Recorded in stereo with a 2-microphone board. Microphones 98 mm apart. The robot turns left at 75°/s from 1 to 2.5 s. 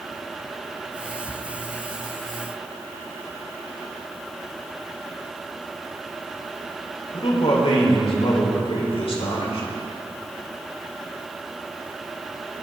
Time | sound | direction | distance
1.1 | whispering | 5° left (ahead or behind) | 1.2 m
7.1 | a man speaking | 70° left (ahead or behind) | 3.5 m